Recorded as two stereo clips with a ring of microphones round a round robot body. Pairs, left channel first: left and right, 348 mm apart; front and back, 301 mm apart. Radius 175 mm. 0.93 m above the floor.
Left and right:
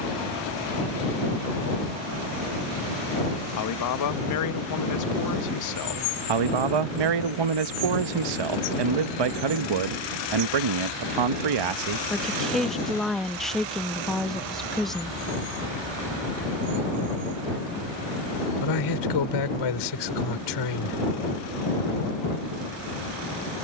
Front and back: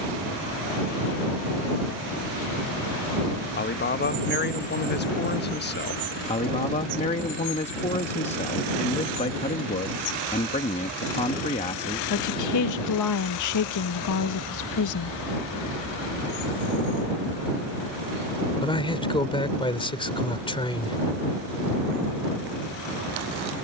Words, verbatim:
Ali Baba married a woman as poor as himself. Ali Baba married a woman as poor as himself and lived by cutting wood and bringing it upon three asses, like a caged lion shaking the bars of his prison. But I have to go back by the six o'clock train.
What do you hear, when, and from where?
3.6 s a man speaking: 55° left
6.3 s a man speaking: 70° right
12.1 s a woman speaking: straight ahead
18.6 s a man speaking: 75° left